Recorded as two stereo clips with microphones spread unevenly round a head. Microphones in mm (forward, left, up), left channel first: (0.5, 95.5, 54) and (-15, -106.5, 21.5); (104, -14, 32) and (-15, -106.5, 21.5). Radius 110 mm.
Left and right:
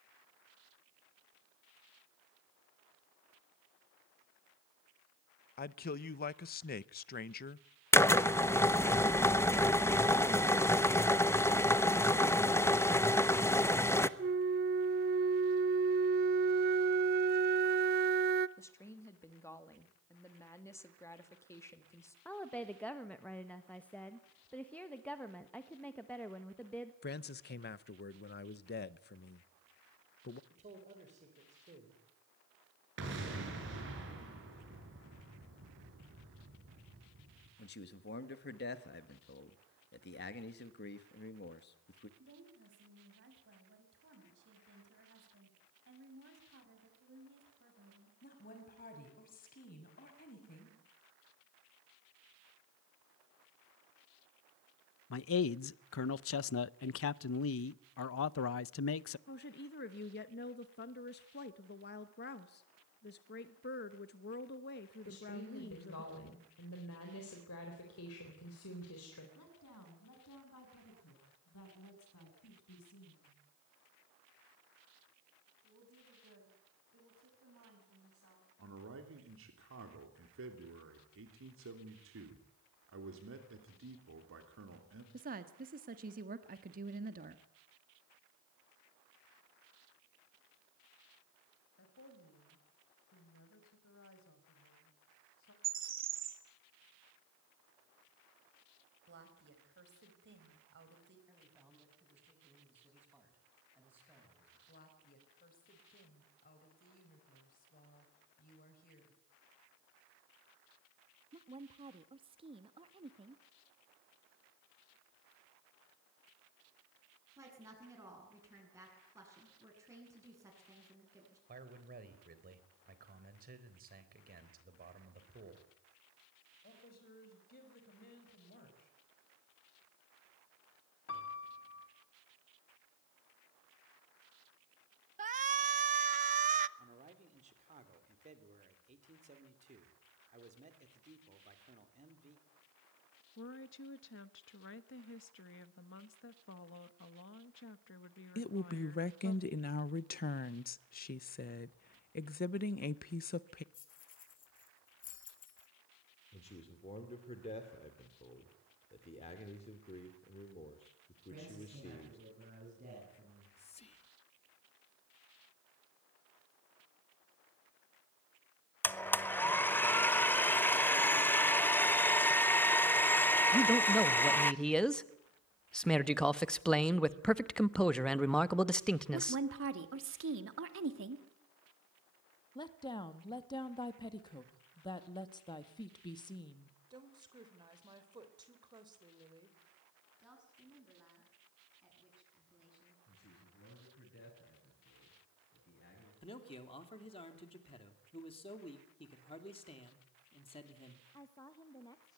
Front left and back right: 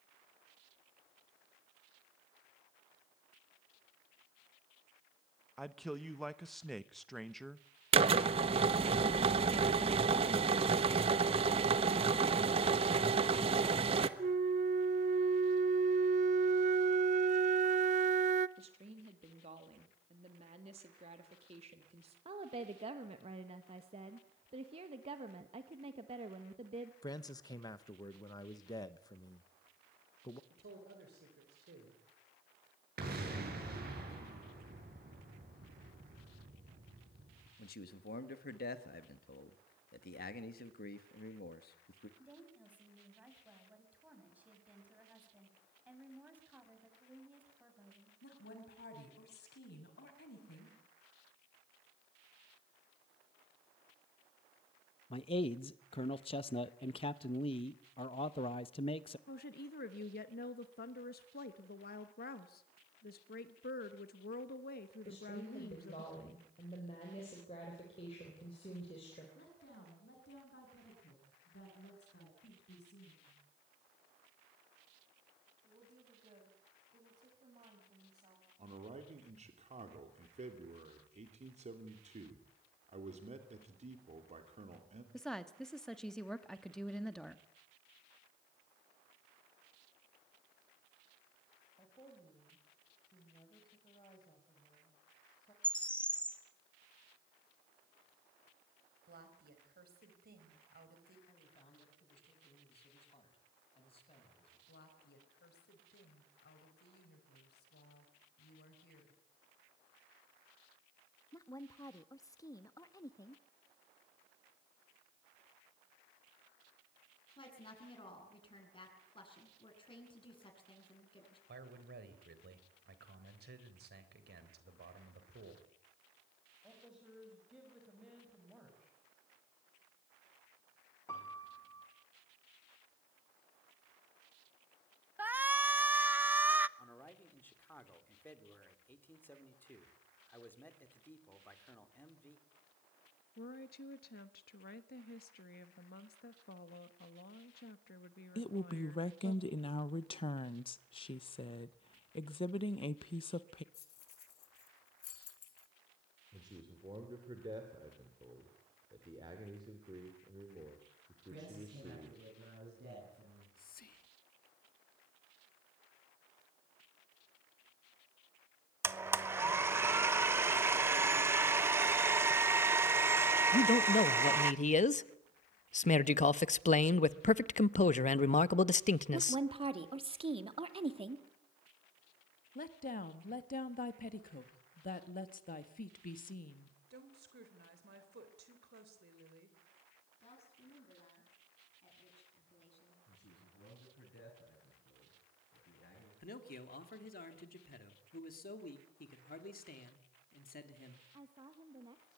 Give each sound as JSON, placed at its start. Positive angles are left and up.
{"t": 5.6, "sound": "a man speaking", "azimuth_deg": 130, "distance_m": 0.6}
{"t": 7.9, "sound": "a drill", "azimuth_deg": 165, "distance_m": 0.9}
{"t": 14.2, "sound": "a flute", "azimuth_deg": -135, "distance_m": 0.6}
{"t": 18.6, "sound": "a woman speaking", "azimuth_deg": 165, "distance_m": 2.0}
{"t": 22.2, "sound": "a woman speaking", "azimuth_deg": 175, "distance_m": 1.3}
{"t": 27.0, "sound": "a man speaking", "azimuth_deg": 100, "distance_m": 0.9}
{"t": 30.5, "sound": "a man speaking", "azimuth_deg": -150, "distance_m": 4.5}
{"t": 33.0, "sound": "an explosion", "azimuth_deg": -125, "distance_m": 8.5}
{"t": 37.6, "sound": "a man speaking", "azimuth_deg": 45, "distance_m": 1.8}
{"t": 42.2, "sound": "a woman speaking", "azimuth_deg": -60, "distance_m": 7.5}
{"t": 48.2, "sound": "a woman speaking", "azimuth_deg": 35, "distance_m": 6.5}
{"t": 55.1, "sound": "a man speaking", "azimuth_deg": 95, "distance_m": 0.6}
{"t": 59.3, "sound": "a woman speaking", "azimuth_deg": 45, "distance_m": 1.2}
{"t": 65.0, "sound": "a woman speaking", "azimuth_deg": 100, "distance_m": 4.5}
{"t": 69.3, "sound": "a woman speaking", "azimuth_deg": 80, "distance_m": 8.0}
{"t": 75.6, "sound": "a woman speaking", "azimuth_deg": -95, "distance_m": 8.0}
{"t": 78.6, "sound": "a man speaking", "azimuth_deg": -100, "distance_m": 3.0}
{"t": 85.1, "sound": "a woman speaking", "azimuth_deg": -50, "distance_m": 1.5}
{"t": 91.8, "sound": "a woman speaking", "azimuth_deg": 110, "distance_m": 5.0}
{"t": 95.6, "sound": "a bird", "azimuth_deg": -45, "distance_m": 4.5}
{"t": 99.1, "sound": "a woman speaking", "azimuth_deg": -130, "distance_m": 5.5}
{"t": 101.3, "sound": "a man speaking", "azimuth_deg": -15, "distance_m": 8.5}
{"t": 104.7, "sound": "a woman speaking", "azimuth_deg": 35, "distance_m": 6.0}
{"t": 111.3, "sound": "a woman speaking", "azimuth_deg": -30, "distance_m": 1.0}
{"t": 117.4, "sound": "a woman speaking", "azimuth_deg": -20, "distance_m": 9.0}
{"t": 121.5, "sound": "a man speaking", "azimuth_deg": -140, "distance_m": 3.5}
{"t": 126.6, "sound": "a man speaking", "azimuth_deg": 130, "distance_m": 6.5}
{"t": 131.1, "sound": "a piano", "azimuth_deg": 115, "distance_m": 2.5}
{"t": 135.2, "sound": "a shout", "azimuth_deg": -70, "distance_m": 1.0}
{"t": 136.8, "sound": "a man speaking", "azimuth_deg": -40, "distance_m": 3.0}
{"t": 143.4, "sound": "a woman speaking", "azimuth_deg": 55, "distance_m": 1.3}
{"t": 148.3, "sound": "a woman speaking", "azimuth_deg": 70, "distance_m": 0.7}
{"t": 153.7, "sound": "keys jangling", "azimuth_deg": 35, "distance_m": 3.0}
{"t": 156.3, "sound": "a man speaking", "azimuth_deg": 145, "distance_m": 2.5}
{"t": 161.3, "sound": "a man speaking", "azimuth_deg": -145, "distance_m": 9.5}
{"t": 163.2, "sound": "whispering", "azimuth_deg": 20, "distance_m": 0.9}
{"t": 168.8, "sound": "a blender", "azimuth_deg": 175, "distance_m": 0.8}
{"t": 173.5, "sound": "a man speaking", "azimuth_deg": -5, "distance_m": 0.8}
{"t": 179.1, "sound": "a woman speaking", "azimuth_deg": -90, "distance_m": 2.5}
{"t": 182.6, "sound": "a woman speaking", "azimuth_deg": 15, "distance_m": 1.7}
{"t": 186.9, "sound": "a woman speaking", "azimuth_deg": -165, "distance_m": 3.5}
{"t": 190.2, "sound": "a woman speaking", "azimuth_deg": -10, "distance_m": 8.5}
{"t": 193.1, "sound": "a man speaking", "azimuth_deg": 45, "distance_m": 6.5}
{"t": 196.2, "sound": "a man speaking", "azimuth_deg": 20, "distance_m": 3.0}
{"t": 201.1, "sound": "a woman speaking", "azimuth_deg": 160, "distance_m": 1.4}